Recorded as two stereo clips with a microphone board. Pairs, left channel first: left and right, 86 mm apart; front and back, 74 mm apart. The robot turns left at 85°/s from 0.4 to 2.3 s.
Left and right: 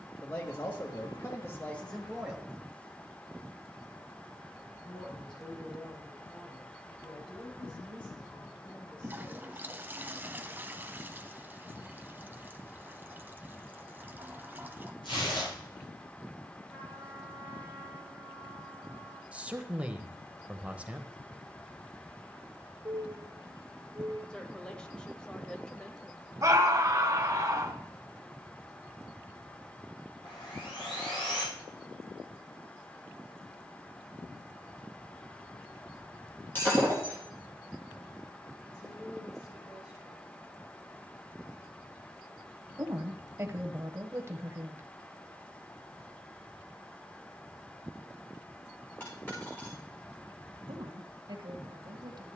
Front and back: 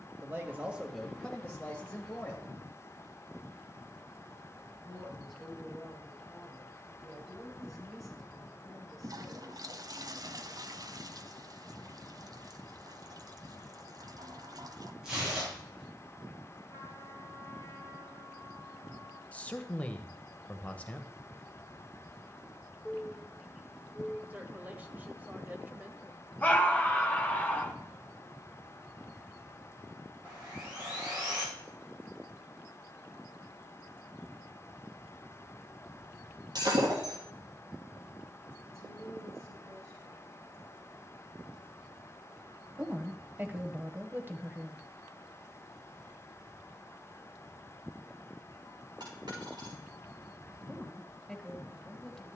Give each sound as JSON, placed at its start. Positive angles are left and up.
{"t": 0.2, "sound": "a man speaking", "azimuth_deg": 145, "distance_m": 1.5}
{"t": 4.8, "sound": "a woman speaking", "azimuth_deg": 90, "distance_m": 7.0}
{"t": 9.0, "sound": "a toilet flushing", "azimuth_deg": -155, "distance_m": 0.8}
{"t": 15.0, "sound": "tearing paper", "azimuth_deg": 100, "distance_m": 6.5}
{"t": 16.7, "sound": "a trumpet", "azimuth_deg": 145, "distance_m": 4.0}
{"t": 19.3, "sound": "a man speaking", "azimuth_deg": -40, "distance_m": 1.0}
{"t": 22.9, "sound": "a bird", "azimuth_deg": -100, "distance_m": 0.9}
{"t": 24.3, "sound": "a woman speaking", "azimuth_deg": 155, "distance_m": 1.0}
{"t": 26.4, "sound": "a scream", "azimuth_deg": -60, "distance_m": 1.6}
{"t": 30.2, "sound": "sawing", "azimuth_deg": 100, "distance_m": 7.0}
{"t": 36.5, "sound": "breaking glass", "azimuth_deg": 155, "distance_m": 4.0}
{"t": 38.7, "sound": "a woman speaking", "azimuth_deg": 130, "distance_m": 7.0}
{"t": 42.8, "sound": "a woman speaking", "azimuth_deg": -130, "distance_m": 1.3}
{"t": 49.0, "sound": "a dropped coin", "azimuth_deg": 155, "distance_m": 6.5}
{"t": 50.7, "sound": "a woman speaking", "azimuth_deg": -80, "distance_m": 1.9}